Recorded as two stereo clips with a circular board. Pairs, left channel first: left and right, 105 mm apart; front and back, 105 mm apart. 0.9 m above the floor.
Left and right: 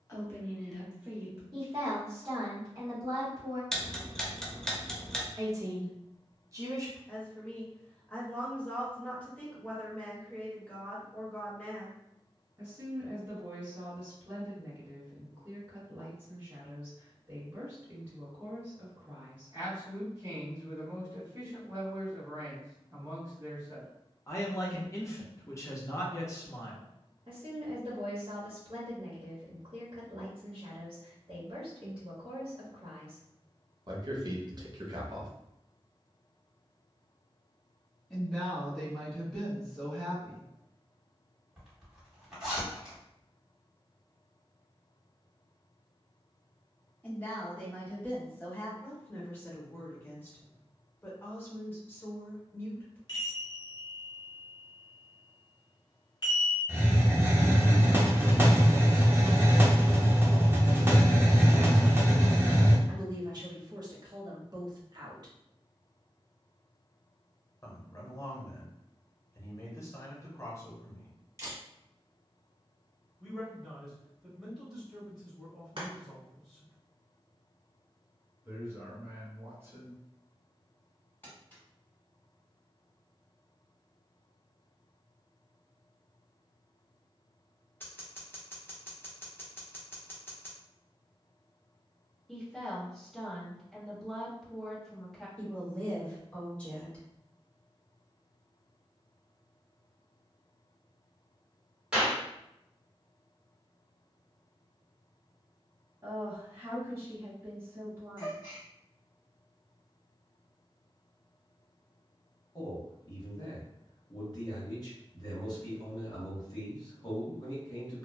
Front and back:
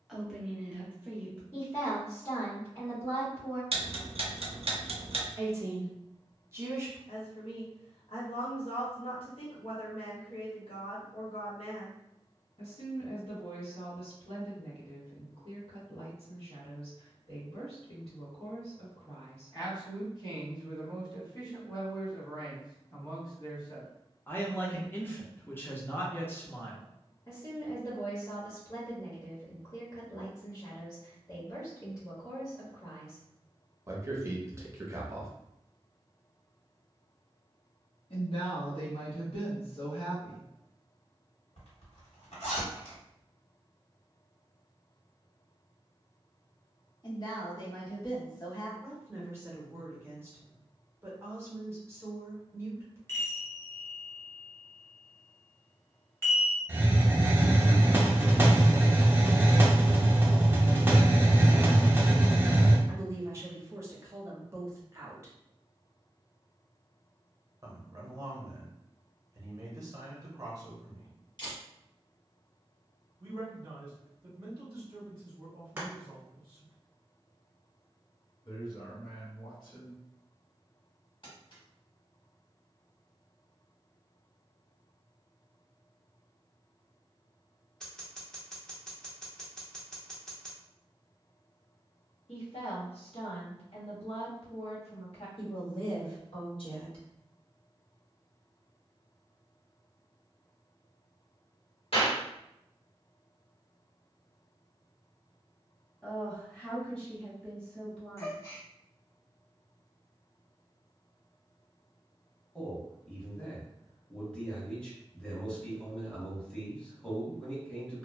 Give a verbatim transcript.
opening it up for you. He fell, stunned, and the blood poured. eighteen. Jewish. As for me, I've long resolved not to think whether man created God or God man. As soon as the boys saw the splendid negative in clear-cut lights and shadows, they burst into a chorus of cries. Absolute kings were the most efficient levelers of ranks amongst their set. I am like an infant which has not yet smiled. As soon as the boys saw the splendid negative in clear-cut lights and shadows, they burst into a chorus of cries. Wipe your feet and take your cap off. And now they might have been so happy. And now they might have been so happy. Ralph never said a word against him, but Osmond's sore, mute... I believe I shall be forced to call them both out. Um, run along then. And he made the sign of the cross over me. We recognize that mental disturbances were often the result of... There's our man, Watson. He fell, stunned, and the blood poured from a cut. He will live, oh Jed. Oh, how could she have been so blind? Or, even then, would the adage, there must be honor among thieves, hold when it came to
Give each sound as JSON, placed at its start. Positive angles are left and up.
{"t": 0.1, "sound": "a woman speaking", "azimuth_deg": 95, "distance_m": 0.8}
{"t": 1.5, "sound": "a woman speaking", "azimuth_deg": -55, "distance_m": 1.0}
{"t": 3.7, "sound": "ticking", "azimuth_deg": 175, "distance_m": 0.5}
{"t": 5.4, "sound": "a woman speaking", "azimuth_deg": -125, "distance_m": 0.7}
{"t": 7.1, "sound": "a woman speaking", "azimuth_deg": 15, "distance_m": 1.1}
{"t": 12.6, "sound": "a woman speaking", "azimuth_deg": -30, "distance_m": 1.4}
{"t": 19.5, "sound": "a man speaking", "azimuth_deg": -30, "distance_m": 1.4}
{"t": 24.3, "sound": "a man speaking", "azimuth_deg": 55, "distance_m": 0.7}
{"t": 27.3, "sound": "a woman speaking", "azimuth_deg": -45, "distance_m": 0.9}
{"t": 33.9, "sound": "a man speaking", "azimuth_deg": -125, "distance_m": 0.6}
{"t": 38.1, "sound": "a woman speaking", "azimuth_deg": 5, "distance_m": 1.0}
{"t": 41.6, "sound": "a zipper", "azimuth_deg": -5, "distance_m": 1.2}
{"t": 47.0, "sound": "a woman speaking", "azimuth_deg": 25, "distance_m": 1.1}
{"t": 48.8, "sound": "a woman speaking", "azimuth_deg": 140, "distance_m": 0.9}
{"t": 53.1, "sound": "a chime", "azimuth_deg": 65, "distance_m": 1.0}
{"t": 56.7, "sound": "a hiss", "azimuth_deg": -135, "distance_m": 0.5}
{"t": 62.9, "sound": "a woman speaking", "azimuth_deg": -125, "distance_m": 0.8}
{"t": 67.6, "sound": "a man speaking", "azimuth_deg": 140, "distance_m": 0.8}
{"t": 71.4, "sound": "a camera shutter", "azimuth_deg": -30, "distance_m": 1.4}
{"t": 73.2, "sound": "a man speaking", "azimuth_deg": 165, "distance_m": 0.9}
{"t": 75.8, "sound": "chopping", "azimuth_deg": -110, "distance_m": 1.1}
{"t": 78.4, "sound": "a man speaking", "azimuth_deg": -30, "distance_m": 1.2}
{"t": 81.2, "sound": "crumpling", "azimuth_deg": 25, "distance_m": 1.3}
{"t": 87.8, "sound": "scissors", "azimuth_deg": 75, "distance_m": 0.9}
{"t": 92.3, "sound": "a woman speaking", "azimuth_deg": 0, "distance_m": 1.0}
{"t": 95.4, "sound": "a woman speaking", "azimuth_deg": 15, "distance_m": 1.2}
{"t": 101.9, "sound": "a clap", "azimuth_deg": -10, "distance_m": 1.2}
{"t": 106.0, "sound": "a woman speaking", "azimuth_deg": -70, "distance_m": 0.8}
{"t": 108.2, "sound": "a gasp", "azimuth_deg": 55, "distance_m": 1.1}
{"t": 112.5, "sound": "a man speaking", "azimuth_deg": 75, "distance_m": 1.1}